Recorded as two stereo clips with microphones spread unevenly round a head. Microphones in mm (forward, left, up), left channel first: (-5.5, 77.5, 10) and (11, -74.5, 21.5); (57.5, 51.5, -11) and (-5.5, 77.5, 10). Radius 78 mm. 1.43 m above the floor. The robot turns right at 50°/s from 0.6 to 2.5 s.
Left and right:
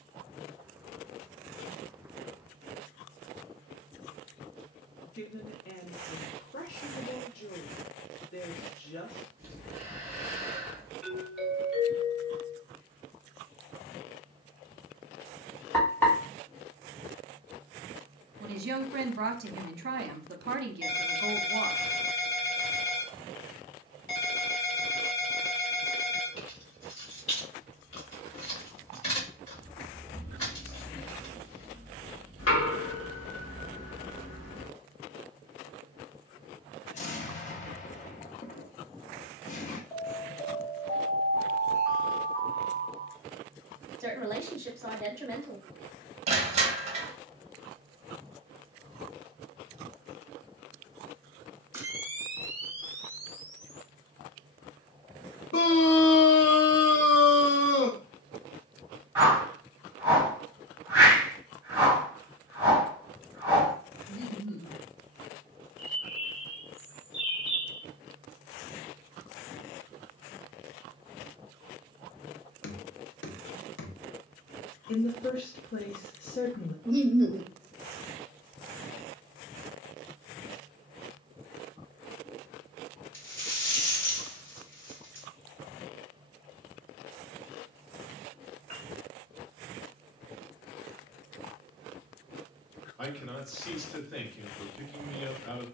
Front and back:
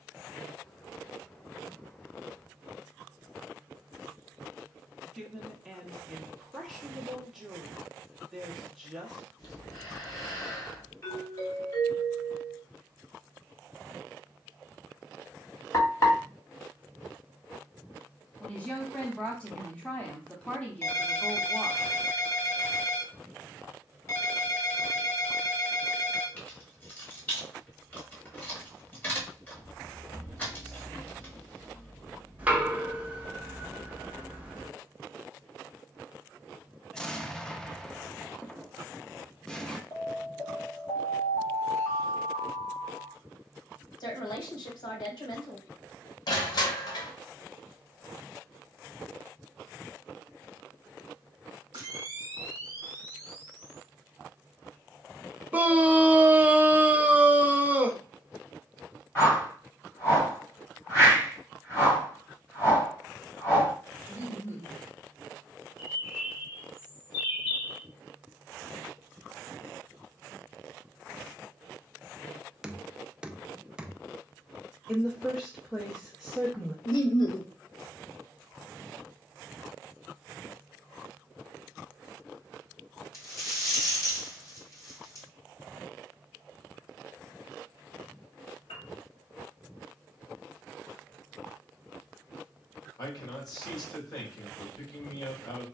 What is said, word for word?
Given an impressionable jury, there's just... When his young friend brought to him in triumph the parting gift of a gold watch. Certain relationships are detrimental. In the first place, certainly. I cannot cease to thank him for picking me up out of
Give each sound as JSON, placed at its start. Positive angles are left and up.
{"t": 5.0, "sound": "a woman speaking", "azimuth_deg": 70, "distance_m": 1.0}
{"t": 9.4, "sound": "breathing", "azimuth_deg": -5, "distance_m": 1.4}
{"t": 11.0, "sound": "a doorbell", "azimuth_deg": 5, "distance_m": 1.8}
{"t": 15.7, "sound": "frying", "azimuth_deg": 20, "distance_m": 1.7}
{"t": 18.4, "sound": "a woman speaking", "azimuth_deg": -90, "distance_m": 0.6}
{"t": 20.8, "sound": "a ringtone", "azimuth_deg": 30, "distance_m": 1.6}
{"t": 26.4, "sound": "keys jangling", "azimuth_deg": 45, "distance_m": 1.7}
{"t": 32.4, "sound": "knocking", "azimuth_deg": 90, "distance_m": 1.2}
{"t": 36.9, "sound": "an explosion", "azimuth_deg": 55, "distance_m": 0.6}
{"t": 39.9, "sound": "an alarm", "azimuth_deg": 20, "distance_m": 1.9}
{"t": 44.0, "sound": "a woman speaking", "azimuth_deg": -10, "distance_m": 1.3}
{"t": 46.3, "sound": "crushing", "azimuth_deg": -35, "distance_m": 0.6}
{"t": 51.7, "sound": "a camera shutter", "azimuth_deg": -155, "distance_m": 0.6}
{"t": 55.5, "sound": "a scream", "azimuth_deg": 90, "distance_m": 0.8}
{"t": 59.1, "sound": "a whoosh", "azimuth_deg": -70, "distance_m": 1.3}
{"t": 64.1, "sound": "laughter", "azimuth_deg": 100, "distance_m": 1.2}
{"t": 65.8, "sound": "a bird", "azimuth_deg": 0, "distance_m": 1.7}
{"t": 72.6, "sound": "knocking", "azimuth_deg": 85, "distance_m": 0.5}
{"t": 74.9, "sound": "a woman speaking", "azimuth_deg": 70, "distance_m": 0.8}
{"t": 76.8, "sound": "laughter", "azimuth_deg": -20, "distance_m": 0.6}
{"t": 83.1, "sound": "a rattle", "azimuth_deg": 20, "distance_m": 1.6}
{"t": 88.7, "sound": "a piano", "azimuth_deg": -40, "distance_m": 0.7}
{"t": 93.0, "sound": "a man speaking", "azimuth_deg": 5, "distance_m": 2.0}